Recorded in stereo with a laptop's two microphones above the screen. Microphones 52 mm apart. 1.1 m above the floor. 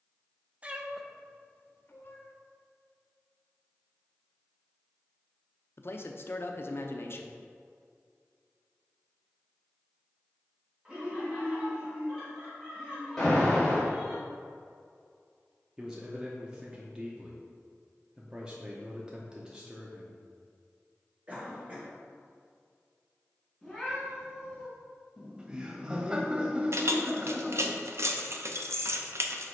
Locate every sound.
0.6 s a cat meowing: 25° right (ahead or behind), 0.5 m; by 2.3 s 60° left (ahead or behind), 1.0 m
5.8 s a man speaking: 50° left (ahead or behind), 0.6 m
10.8 s laughter: 20° right (ahead or behind), 2 m
13.2 s an alarm: 10° left (ahead or behind), 1.4 m
15.8 s a man speaking: 15° right (ahead or behind), 0.9 m
21.3 s a cough: 25° right (ahead or behind), 1.5 m
23.6 s a cat meowing: centre (ahead or behind), 1.5 m
25.2 s laughter: 20° right (ahead or behind), 1.2 m
26.7 s keys jangling: 60° right (ahead or behind), 0.6 m